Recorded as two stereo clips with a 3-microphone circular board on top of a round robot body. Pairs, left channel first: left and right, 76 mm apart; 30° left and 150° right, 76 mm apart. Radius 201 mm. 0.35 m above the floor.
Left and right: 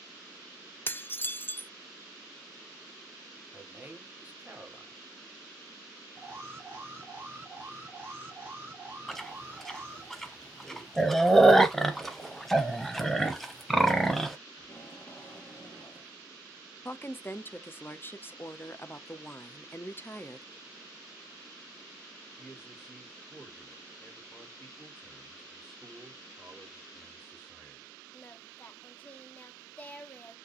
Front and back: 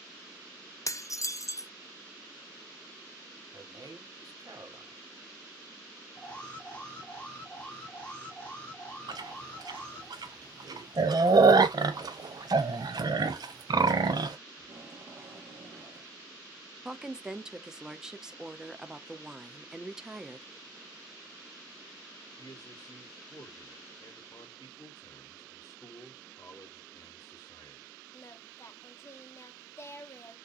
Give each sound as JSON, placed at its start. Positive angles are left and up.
{"t": 0.9, "sound": "dishes clattering", "azimuth_deg": 40, "distance_m": 0.7}
{"t": 3.5, "sound": "a man speaking", "azimuth_deg": -155, "distance_m": 2.0}
{"t": 6.2, "sound": "an alarm", "azimuth_deg": -35, "distance_m": 3.0}
{"t": 9.1, "sound": "chewing", "azimuth_deg": 175, "distance_m": 0.5}
{"t": 14.6, "sound": "tape being pulled", "azimuth_deg": 155, "distance_m": 2.0}
{"t": 16.9, "sound": "a woman speaking", "azimuth_deg": 135, "distance_m": 1.0}
{"t": 22.4, "sound": "a man speaking", "azimuth_deg": 5, "distance_m": 2.0}
{"t": 28.1, "sound": "singing", "azimuth_deg": 35, "distance_m": 1.2}